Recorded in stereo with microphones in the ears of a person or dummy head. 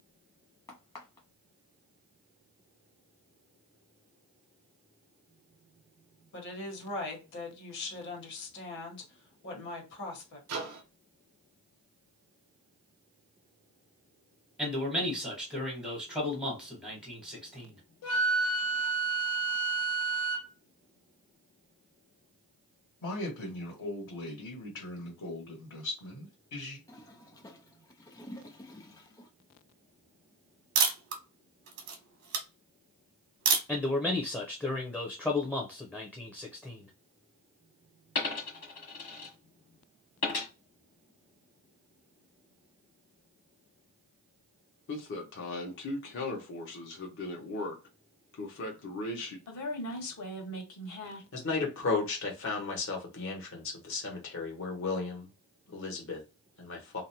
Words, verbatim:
But it is right that you should understand what my prospect is. And there were many such during those troubled months of nineteen sixteen. My opinion, old lady, returned the Golden Dustman, is... And there were many such during those troubled months of nineteen sixteen. Since that time, two counterforces have been at work to affect the ratio. A very nice way of making hay. As night approached, I found myself at the entrance of the cemetery where William, Elizabeth, and my father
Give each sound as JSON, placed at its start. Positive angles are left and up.
{"t": 0.7, "sound": "a crack", "side_deg": 20, "distance_m": 0.9}
{"t": 6.3, "sound": "a woman speaking", "side_deg": 60, "distance_m": 1.3}
{"t": 10.5, "sound": "a microwave", "side_deg": -80, "distance_m": 0.9}
{"t": 14.6, "sound": "a man speaking", "side_deg": -5, "distance_m": 1.2}
{"t": 18.0, "sound": "a flute", "side_deg": 75, "distance_m": 0.7}
{"t": 23.0, "sound": "a man speaking", "side_deg": 80, "distance_m": 1.2}
{"t": 26.9, "sound": "a toilet flushing", "side_deg": 20, "distance_m": 0.6}
{"t": 30.8, "sound": "a camera shutter", "side_deg": -65, "distance_m": 0.8}
{"t": 33.7, "sound": "a man speaking", "side_deg": 5, "distance_m": 0.5}
{"t": 38.1, "sound": "a dropped coin", "side_deg": 50, "distance_m": 1.7}
{"t": 44.9, "sound": "a man speaking", "side_deg": 60, "distance_m": 0.9}
{"t": 49.5, "sound": "a woman speaking", "side_deg": 70, "distance_m": 1.2}
{"t": 51.3, "sound": "a man speaking", "side_deg": 65, "distance_m": 1.1}